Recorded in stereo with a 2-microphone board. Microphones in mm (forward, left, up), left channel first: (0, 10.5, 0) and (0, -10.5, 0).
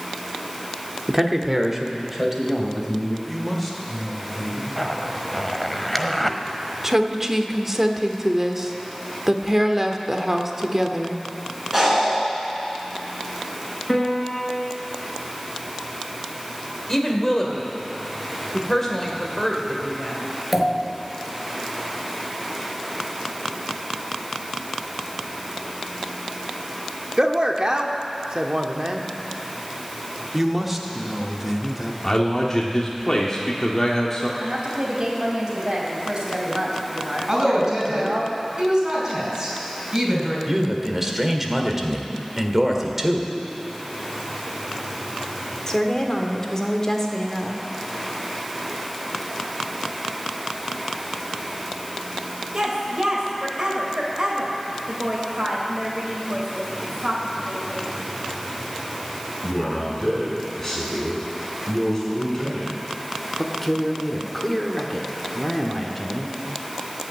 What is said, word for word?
The country parish chose to yawn with me. You must know. Chokichi consenting to this, the pair left the house together. Even Willoughby, who personally preferred to do that. Good work, Al, said one of the men. You must know, then, that... I lodge at his place because I have some... I have to pay the gate money into the bank the first of every month, you know. Although Ted Al, he was not tense, even during... You have been a strange mother to me, and Dorothy, too. Sergei Ivanovich was only just big enough. Yes, yes, forever, forever, the boys cried in their ringing voices and sophisticated. You are not dead, Sybil. Yours the lieutenant. What peculiar ear, clear record. Where am I, Lieutenant?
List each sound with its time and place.
1.1 s a man speaking: 15° right (ahead or behind), 1.0 m; by 3.2 s 5° right (ahead or behind), 3.5 m
3.3 s a man speaking: 5° left (ahead or behind), 2.5 m
4.8 s a zipper: 10° left (ahead or behind), 0.9 m
6.8 s a woman speaking: 15° right (ahead or behind), 1.1 m
11.7 s breathing: 5° right (ahead or behind), 3 m
13.9 s a piano: 15° left (ahead or behind), 5.5 m
16.9 s a woman speaking: 15° left (ahead or behind), 1.8 m
20.5 s a pop: 10° right (ahead or behind), 2.5 m
27.2 s a man speaking: 40° right (ahead or behind), 1.2 m
30.3 s a man speaking: 10° right (ahead or behind), 1.3 m
32.0 s a man speaking: 25° left (ahead or behind), 1.4 m
34.4 s a woman speaking: 40° right (ahead or behind), 3.5 m
37.3 s a woman speaking: 30° right (ahead or behind), 5 m
40.5 s a man speaking: 20° right (ahead or behind), 1.6 m
45.7 s a woman speaking: 30° left (ahead or behind), 1.7 m
52.5 s a woman speaking: 30° right (ahead or behind), 2.5 m
59.4 s a man speaking: 25° left (ahead or behind), 6 m
63.4 s a man speaking: 15° left (ahead or behind), 1.3 m